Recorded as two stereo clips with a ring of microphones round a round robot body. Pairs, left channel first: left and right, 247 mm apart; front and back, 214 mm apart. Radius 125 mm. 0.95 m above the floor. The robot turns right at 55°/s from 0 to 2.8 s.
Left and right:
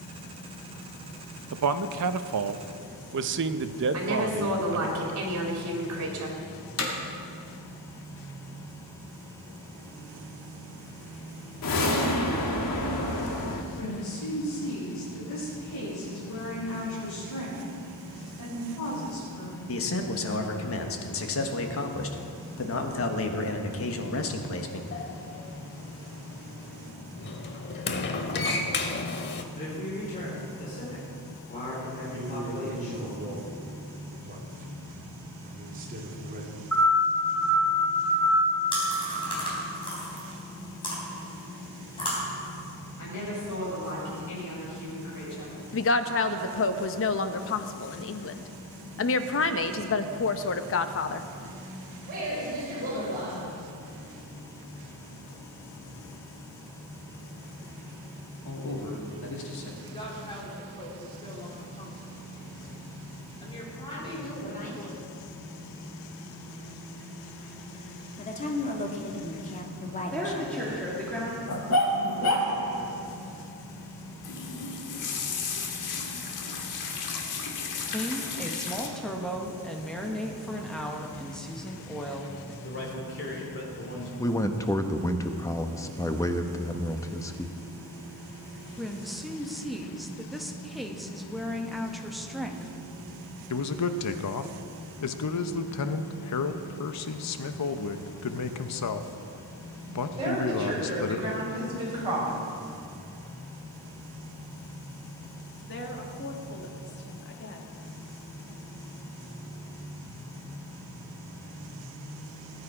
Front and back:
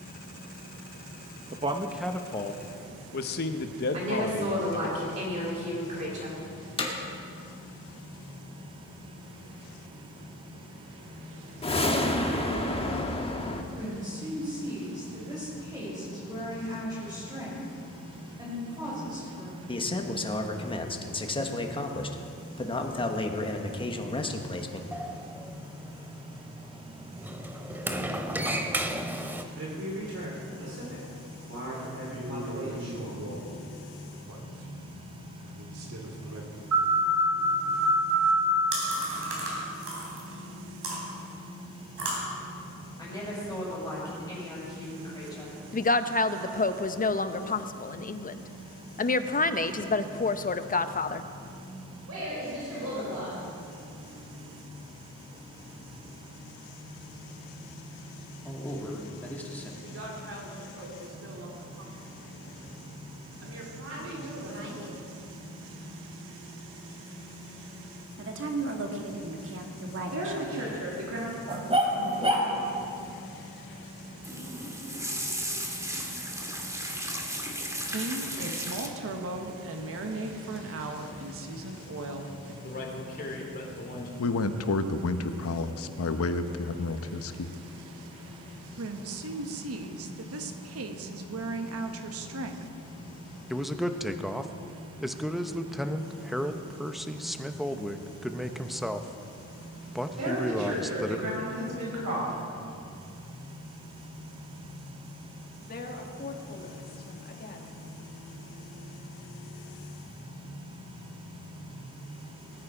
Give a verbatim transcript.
Upon the catapult was seen the dead body. I never saw the like in any other human creature. When the student sees that this case is wearing out your strength and pauses for... The ascent was, however, commenced and successfully accomplished, but not without labor and an occasional resting place being. To be godchild of the Pope was no longer possible in England. A mere primate is but a poor sort of godfather. Where is Mister Bulldog? All over, that is to say. The godchild of the Pope was no longer possible. A mere primate is but a By the time you are located in Britain, the white There's the church of the Grand Park. Heat a small turbo and marinate for an hour in seasoned oil. The rifle carried, but the one. We went toward the Winter Palace by way of the Admiralty. When the student sees that this case is wearing out your strength. It was a good takeoff, as good as Lieutenant Harold Percy Smith Oldwick could make himself. But he realized that it. There are forcefulness again.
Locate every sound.
1.5 s a man speaking: 120° right, 0.7 m; by 4.9 s 50° right, 0.7 m
3.9 s a woman speaking: 120° right, 3 m
6.8 s hammering: 65° left, 2.5 m
11.6 s a whoosh: 65° left, 1.3 m
13.7 s a woman speaking: 110° left, 5 m
19.7 s a man speaking: 65° left, 1.4 m
24.9 s a sliding door: 105° left, 0.8 m
29.5 s a man speaking: 150° left, 3.5 m
32.1 s a man speaking: 145° right, 2.5 m
36.7 s a siren: straight behind, 4 m; by 38.6 s 150° right, 3 m
38.7 s chewing: 160° left, 4.5 m
43.0 s a woman speaking: 75° left, 6.5 m
45.7 s a woman speaking: 50° left, 0.7 m
52.1 s a woman speaking: 145° right, 4.5 m
58.4 s a man speaking: 85° left, 2.5 m
59.8 s a woman speaking: 160° left, 3 m
63.9 s a woman speaking: 150° left, 3.5 m
68.2 s a woman speaking: 155° left, 1.7 m
70.1 s a woman speaking: 175° left, 2 m
71.5 s a dog barking: 115° left, 2.5 m
74.2 s a running tap: 105° left, 1.7 m
77.9 s a woman speaking: 175° left, 1.2 m
82.6 s a man speaking: 45° left, 3 m
84.2 s a man speaking: 10° left, 0.8 m
88.8 s a woman speaking: straight behind, 1.2 m
93.5 s a man speaking: 90° left, 0.9 m
100.2 s a woman speaking: 160° right, 5.5 m
105.7 s a woman speaking: 45° left, 1.9 m